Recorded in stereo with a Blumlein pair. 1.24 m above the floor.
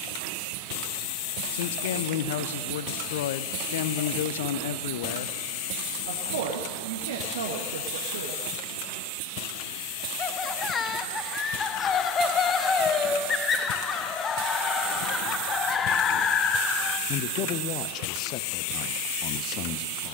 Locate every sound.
1.5 s a man speaking: 55° left, 0.6 m
6.1 s a woman speaking: 60° right, 1.2 m
10.2 s laughter: 20° left, 0.9 m
17.1 s a man speaking: 40° left, 0.7 m